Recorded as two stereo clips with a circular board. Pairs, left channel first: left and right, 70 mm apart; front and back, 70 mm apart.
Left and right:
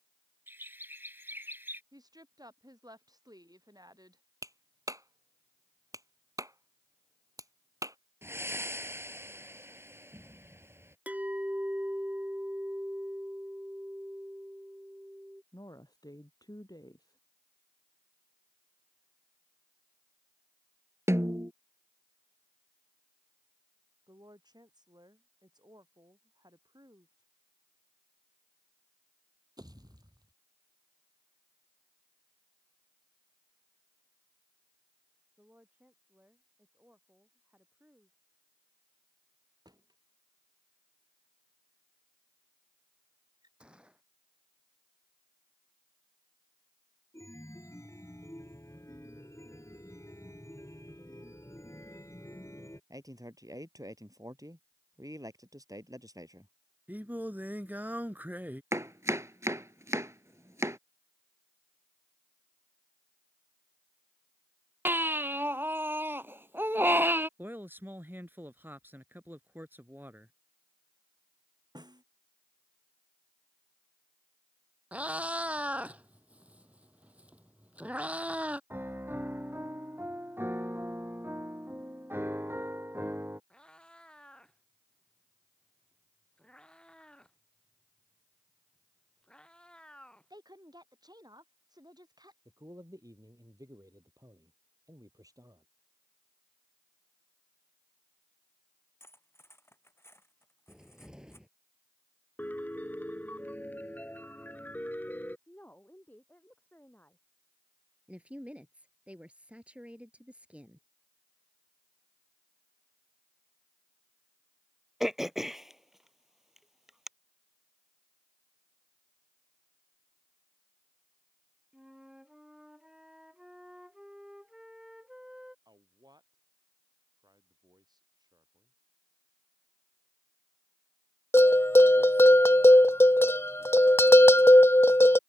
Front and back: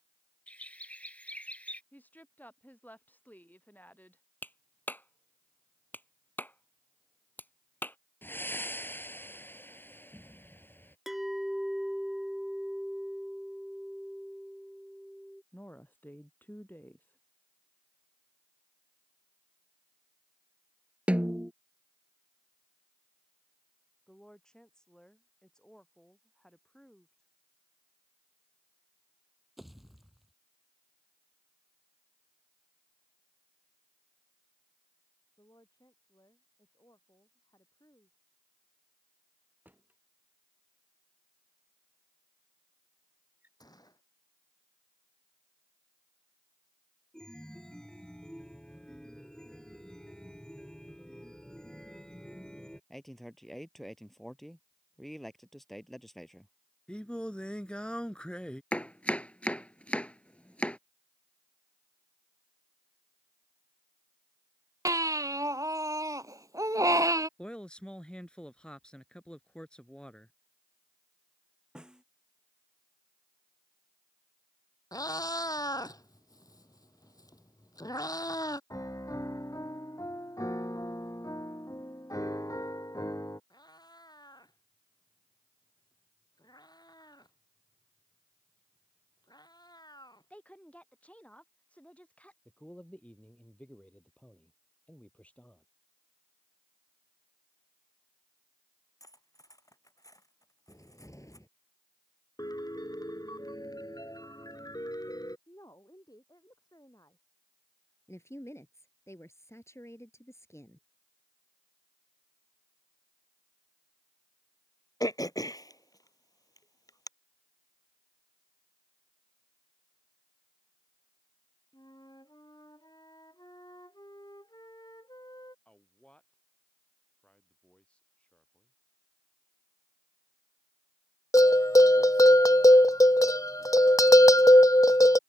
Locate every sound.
0.5 s a bird: 55° right
1.9 s a woman speaking: 65° right
4.4 s a clap: 60° right
8.2 s breathing: 50° right
11.1 s a clink: 100° right
15.5 s a woman speaking: 65° left
21.1 s a snare drum: 115° right
24.1 s a woman speaking: 80° right
29.6 s a pop: 90° right
35.4 s a woman speaking: 25° right
39.6 s a drawer: 115° right
43.6 s a gunshot: 15° right
47.1 s a chime: 75° left
52.9 s a man speaking: 85° right
56.9 s singing: 60° right
58.7 s chopping: 65° right
64.8 s a baby crying: 150° right
67.4 s a man speaking: 65° right
71.8 s a snare drum: 100° right
74.9 s a cat meowing: 25° right
78.7 s a piano: 35° right
83.5 s a cat meowing: 10° left
90.3 s a woman speaking: 70° right
92.5 s a man speaking: 70° right
99.0 s cutlery clinking: 35° left
100.7 s a cupboard door: 15° right
102.4 s a piano: 20° left
105.5 s a woman speaking: 25° left
108.1 s a woman speaking: 25° right
115.0 s throat clearing: 5° right
121.7 s a flute: 10° right
125.7 s a man speaking: 75° right
131.3 s a bell: 35° left